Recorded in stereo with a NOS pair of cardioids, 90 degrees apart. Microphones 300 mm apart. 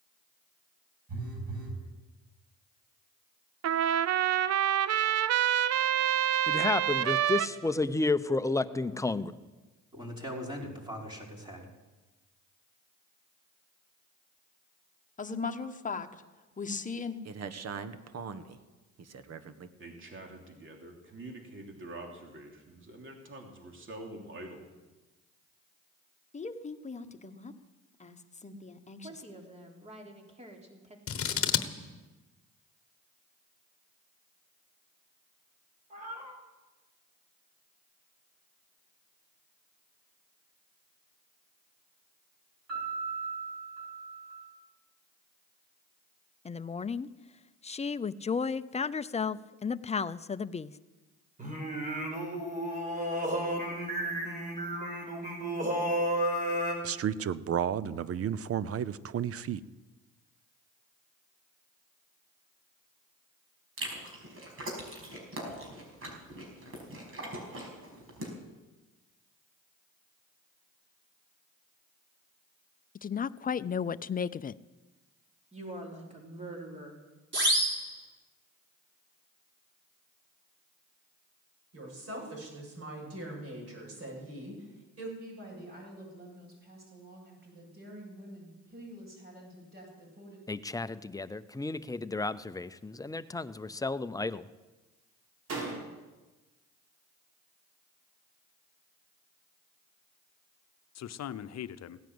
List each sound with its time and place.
1.1 s a phone buzzing: 30° right, 7 m
3.6 s a trumpet: 60° right, 0.7 m
6.5 s a man speaking: 10° left, 0.7 m
9.9 s a man speaking: 15° right, 5.5 m
15.2 s a woman speaking: 25° left, 1.3 m
17.2 s a man speaking: 60° right, 1.4 m
19.8 s a man speaking: 45° right, 3 m
26.3 s a woman speaking: 25° left, 1.3 m
29.0 s a woman speaking: 20° right, 3.5 m
31.1 s scissors: 50° left, 1.2 m
35.9 s a cat meowing: 25° right, 4.5 m
42.7 s a piano: 60° right, 8 m
46.5 s a woman speaking: 20° left, 0.6 m
51.4 s singing: 25° right, 4.5 m
56.8 s a man speaking: 50° right, 0.7 m
63.8 s chewing: 50° right, 5 m
73.0 s a woman speaking: 30° left, 0.5 m
75.5 s a woman speaking: 20° right, 4.5 m
77.3 s a siren: 40° right, 4.5 m
81.7 s a woman speaking: 55° right, 9.5 m
85.2 s a woman speaking: 45° right, 7.5 m
90.5 s a man speaking: 10° left, 0.7 m
95.5 s a door slam: 60° right, 4 m
101.0 s a man speaking: 60° left, 0.8 m